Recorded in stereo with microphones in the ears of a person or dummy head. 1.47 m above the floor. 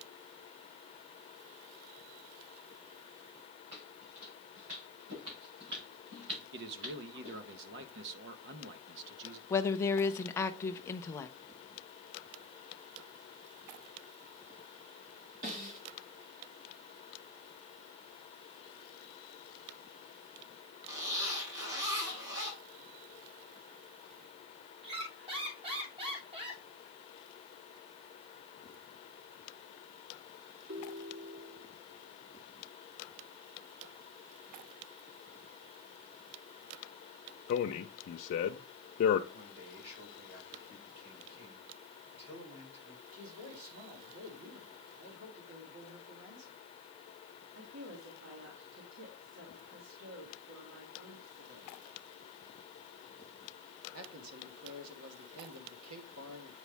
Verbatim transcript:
It is really either of his likeness or unlikeness to Jesus. Whether there is an active intellect. Tony, he said, there are... One day, shortly after he became king, Attila went to... She's very small, very beautiful. I hoped that they would hold her for ransom. I feel as if I ought to tip some pesto for my aunt's sake. Atkinson declares it was the end of the Cape Barn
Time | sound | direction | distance
3.7 | footsteps | 55° right (ahead or behind) | 6.5 m
6.5 | a man speaking | 65° right (ahead or behind) | 0.9 m
9.5 | a woman speaking | 20° left (ahead or behind) | 0.6 m
15.4 | a snare drum | 50° right (ahead or behind) | 3 m
20.9 | a zipper | 80° right | 4.5 m
24.8 | a squeak | 35° right (ahead or behind) | 3 m
30.7 | a ringtone | 65° right (ahead or behind) | 2 m
37.5 | a man speaking | 55° left (ahead or behind) | 0.6 m
39.3 | a man speaking | 85° right | 5 m
43.1 | a man speaking | 80° right | 3 m
47.5 | a woman speaking | 85° right | 2.5 m
53.9 | a man speaking | 85° right | 1.3 m